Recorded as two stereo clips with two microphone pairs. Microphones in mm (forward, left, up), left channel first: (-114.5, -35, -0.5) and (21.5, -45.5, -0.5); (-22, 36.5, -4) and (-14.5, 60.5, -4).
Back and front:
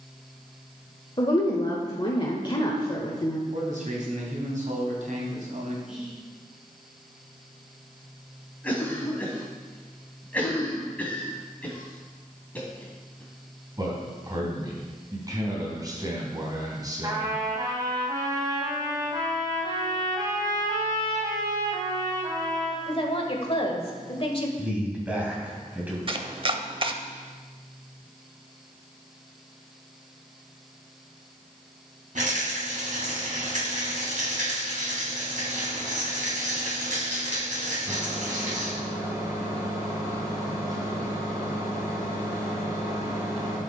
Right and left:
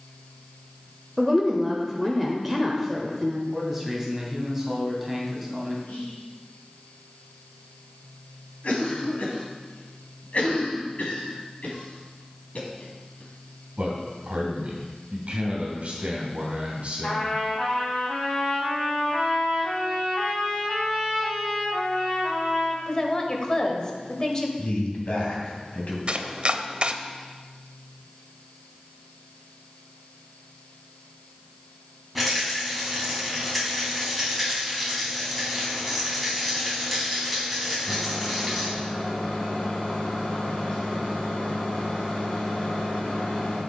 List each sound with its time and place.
1.2 s a woman speaking: 165° left, 1.0 m
3.5 s a man speaking: 5° right, 2.5 m
5.9 s whispering: 90° right, 4 m
8.6 s a cough: 105° right, 3 m
13.8 s a man speaking: 55° left, 3 m
17.0 s a trumpet: 65° right, 2.5 m
22.9 s a woman speaking: 160° right, 1.4 m
24.6 s a man speaking: 85° right, 2.5 m
26.1 s chopping: 45° left, 0.6 m
32.1 s a rattle: 15° right, 3.5 m
37.9 s a microwave: 70° right, 3 m